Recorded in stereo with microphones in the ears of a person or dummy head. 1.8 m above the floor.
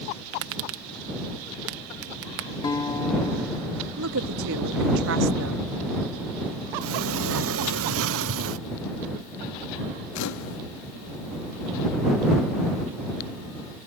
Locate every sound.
0.3 s tapping: 60° right (ahead or behind)
2.6 s a guitar: 20° left (ahead or behind)
4.0 s a woman speaking: 65° right (ahead or behind)
6.8 s a sliding door: 75° right (ahead or behind)
10.2 s a camera shutter: 70° left (ahead or behind)